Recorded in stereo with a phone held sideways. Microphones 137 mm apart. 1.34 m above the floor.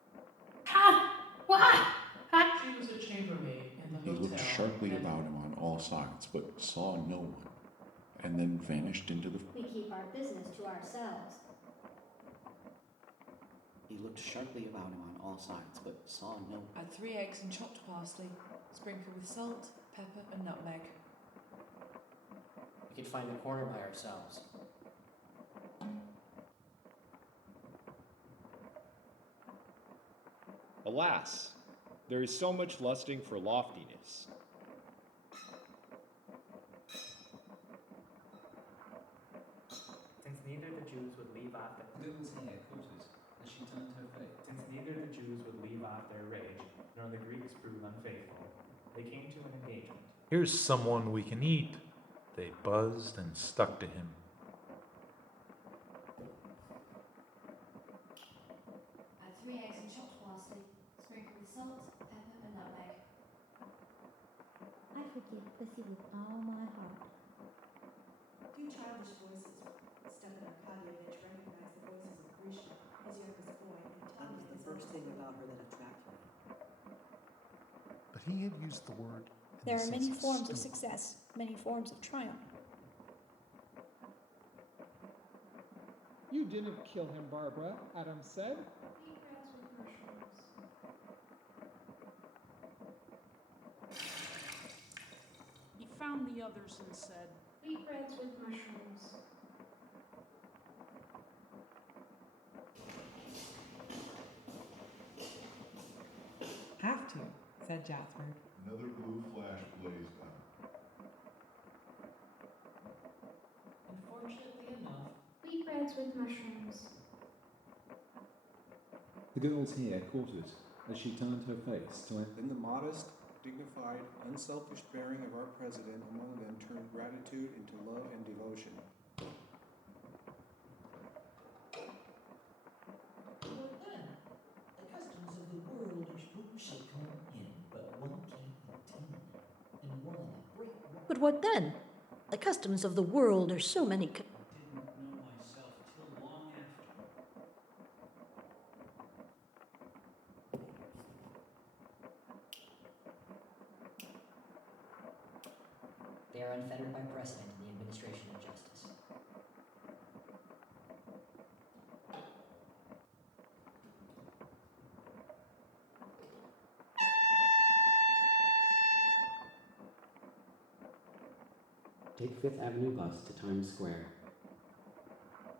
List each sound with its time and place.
0.7 s a scream: 20° right (ahead or behind), 3.5 m; by 2.4 s 5° left (ahead or behind), 3.5 m
2.5 s a woman speaking: 85° right, 7 m
4.0 s a man speaking: 85° right, 1.1 m
9.5 s a woman speaking: centre (ahead or behind), 3.5 m
13.9 s a man speaking: 60° right (ahead or behind), 1.5 m
16.8 s a woman speaking: 65° right (ahead or behind), 1.8 m
22.9 s a man speaking: 25° left (ahead or behind), 2.5 m
25.8 s a snare drum: 40° left (ahead or behind), 3 m
30.9 s a man speaking: 60° right (ahead or behind), 0.6 m
35.3 s a clink: 55° right (ahead or behind), 9 m
40.2 s a man speaking: 15° left (ahead or behind), 2.5 m
41.9 s a man speaking: 50° right (ahead or behind), 6 m
44.4 s a man speaking: 40° right (ahead or behind), 4 m
50.3 s a man speaking: 15° right (ahead or behind), 0.8 m
56.2 s a finger snap: 85° right, 8 m
59.2 s a woman speaking: 30° right (ahead or behind), 9.5 m
64.9 s a woman speaking: 85° right, 0.9 m
68.5 s a woman speaking: 85° right, 3 m
74.2 s a man speaking: 25° right (ahead or behind), 2.5 m
78.1 s a man speaking: 20° left (ahead or behind), 0.6 m
79.7 s a woman speaking: 50° left (ahead or behind), 0.9 m
86.3 s a woman speaking: 50° right (ahead or behind), 0.6 m
89.0 s a woman speaking: 80° right, 8 m
93.9 s a running tap: 30° right (ahead or behind), 2.5 m
95.8 s a woman speaking: centre (ahead or behind), 1.4 m
97.6 s a woman speaking: 55° right (ahead or behind), 6.5 m
102.8 s footsteps: 75° right (ahead or behind), 6.5 m; by 106.7 s 50° right (ahead or behind), 6.5 m
106.8 s a woman speaking: 65° left (ahead or behind), 0.8 m
108.6 s a man speaking: 90° right, 7.5 m
113.9 s a woman speaking: 55° right (ahead or behind), 6.5 m
115.4 s a woman speaking: 30° right (ahead or behind), 5 m
119.3 s a man speaking: 65° right (ahead or behind), 0.8 m
122.4 s a man speaking: 80° right, 1.5 m
129.2 s a rattle: 45° right (ahead or behind), 3.5 m
133.4 s a woman speaking: 50° right (ahead or behind), 7 m
136.3 s a man speaking: 20° left (ahead or behind), 4.5 m
141.1 s a woman speaking: 5° right (ahead or behind), 0.6 m
144.3 s a man speaking: 60° right (ahead or behind), 9.5 m
150.5 s a finger snap: 70° right (ahead or behind), 1.1 m
156.3 s a man speaking: 50° right (ahead or behind), 4 m
161.7 s a drawer: 85° right, 5.5 m
167.0 s a trumpet: 55° right (ahead or behind), 2.5 m
172.2 s a man speaking: 45° right (ahead or behind), 1.2 m